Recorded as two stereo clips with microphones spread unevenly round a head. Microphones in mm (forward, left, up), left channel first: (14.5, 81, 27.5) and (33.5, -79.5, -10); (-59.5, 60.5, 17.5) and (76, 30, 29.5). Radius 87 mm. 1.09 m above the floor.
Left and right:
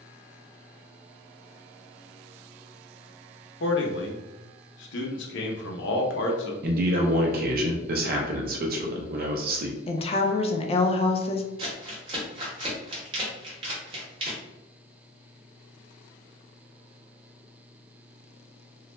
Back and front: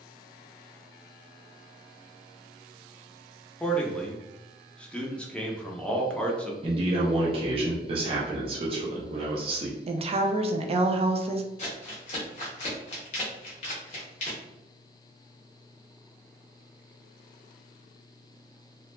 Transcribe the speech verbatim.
Accordingly, students came from all parts of Indeed, on one occasion, this happened in Switzerland when I was asleep. In taverns and alehouses.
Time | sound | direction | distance
3.6 | a man speaking | 85° left | 0.7 m
6.6 | a man speaking | 70° right | 0.5 m
9.9 | a woman speaking | 40° left | 0.5 m
11.6 | crumpling | 150° right | 0.8 m